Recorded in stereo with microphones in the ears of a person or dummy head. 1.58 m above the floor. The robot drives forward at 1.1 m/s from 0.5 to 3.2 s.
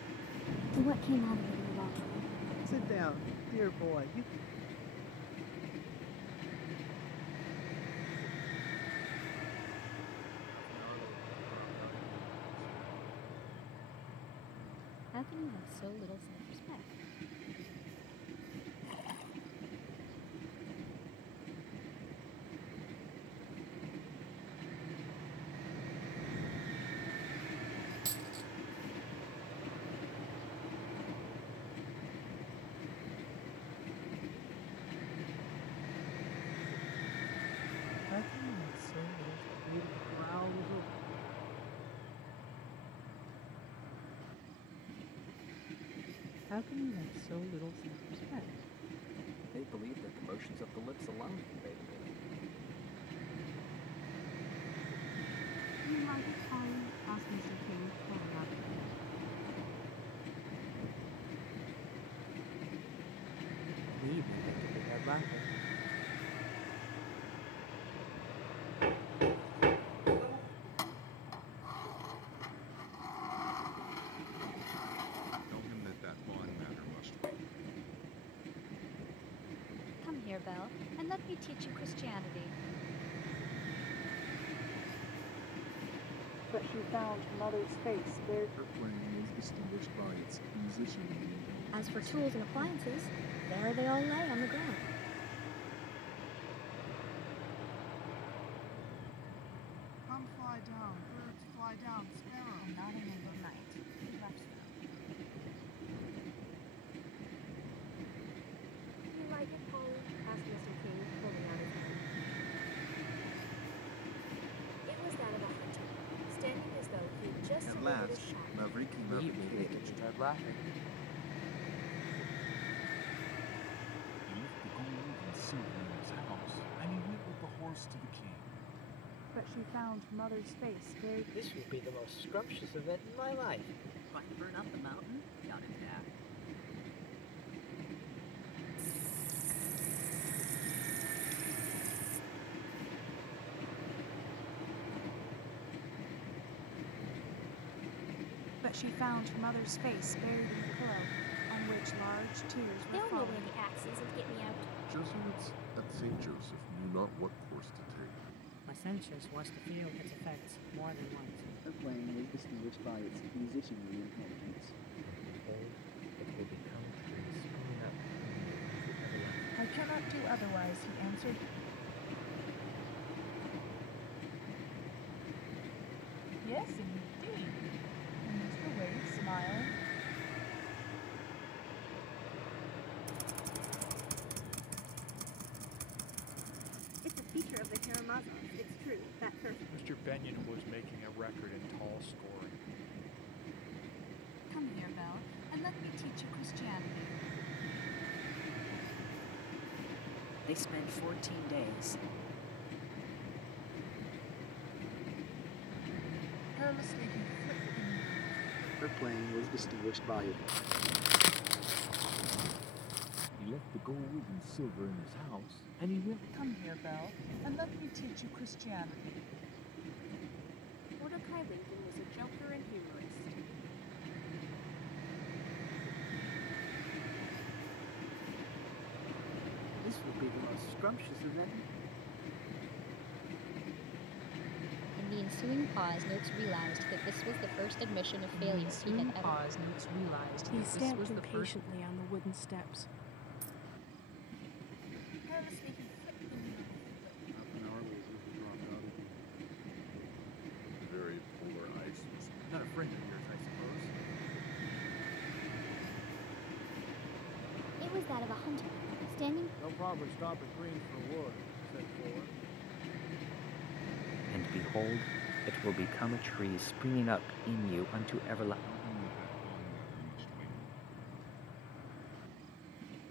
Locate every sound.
0.8 s a woman speaking: 20° left (ahead or behind); by 2.3 s 10° left (ahead or behind)
2.7 s a man speaking: 70° left (ahead or behind); by 4.2 s 50° left (ahead or behind)
10.5 s a man speaking: 60° right (ahead or behind)
15.1 s a woman speaking: 25° left (ahead or behind)
18.8 s a splash: 40° left (ahead or behind)
28.1 s a dropped coin: 20° right (ahead or behind)
38.1 s a woman speaking: 40° left (ahead or behind)
39.5 s a man speaking: 85° right
46.5 s a woman speaking: 5° right (ahead or behind)
49.5 s a man speaking: centre (ahead or behind)
55.9 s a woman speaking: 75° left (ahead or behind)
63.9 s a woman speaking: 60° right (ahead or behind)
68.8 s hammering: 50° right (ahead or behind)
70.6 s keys jangling: 20° left (ahead or behind)
75.5 s a man speaking: 55° right (ahead or behind)
77.2 s a pop: 20° left (ahead or behind)
80.0 s a woman speaking: 5° left (ahead or behind)
86.5 s a woman speaking: 10° left (ahead or behind)
88.6 s a man speaking: 65° right (ahead or behind)
91.7 s a woman speaking: 20° right (ahead or behind)
100.1 s a woman speaking: 50° left (ahead or behind)
102.6 s a woman speaking: 85° left
109.1 s a woman speaking: 55° right (ahead or behind)
114.9 s a woman speaking: 45° right (ahead or behind)
117.7 s a man speaking: 70° right (ahead or behind)
119.0 s a woman speaking: 85° left
124.3 s a man speaking: 10° left (ahead or behind)
129.3 s a woman speaking: 65° right (ahead or behind)
131.3 s a man speaking: 30° left (ahead or behind)
134.1 s a man speaking: 65° right (ahead or behind)
138.8 s a running tap: 55° right (ahead or behind)
148.6 s a woman speaking: 80° right
152.9 s a woman speaking: 35° left (ahead or behind)
154.8 s a man speaking: 85° right
158.7 s a man speaking: 50° right (ahead or behind)
161.7 s a man speaking: 35° left (ahead or behind)
165.0 s a man speaking: 55° right (ahead or behind)
169.6 s a woman speaking: 65° left (ahead or behind)
176.4 s a woman speaking: 15° left (ahead or behind)
183.1 s typing on a keyboard: 45° right (ahead or behind)
187.0 s a woman speaking: 55° right (ahead or behind)
189.7 s a man speaking: 45° left (ahead or behind)
194.5 s a woman speaking: 75° left (ahead or behind)
200.5 s a man speaking: 85° left
206.6 s a woman speaking: 70° left (ahead or behind)
208.8 s a man speaking: 5° left (ahead or behind)
210.5 s a crack: 60° left (ahead or behind)
213.4 s a man speaking: centre (ahead or behind)
216.3 s a woman speaking: 15° right (ahead or behind)
221.0 s a woman speaking: 80° left
229.8 s a man speaking: 70° right (ahead or behind)
235.0 s a woman speaking: 25° right (ahead or behind)
238.3 s a woman speaking: 70° right (ahead or behind)
240.5 s a woman speaking: 35° left (ahead or behind)
243.4 s keys jangling: 15° right (ahead or behind)
245.3 s a woman speaking: 65° left (ahead or behind)
247.3 s a man speaking: 60° right (ahead or behind)
250.8 s a man speaking: 45° left (ahead or behind)
252.5 s a man speaking: 75° right (ahead or behind)
257.8 s a woman speaking: 20° right (ahead or behind)
259.6 s a man speaking: 15° left (ahead or behind)
264.3 s a man speaking: 10° left (ahead or behind)
268.6 s a man speaking: 60° left (ahead or behind)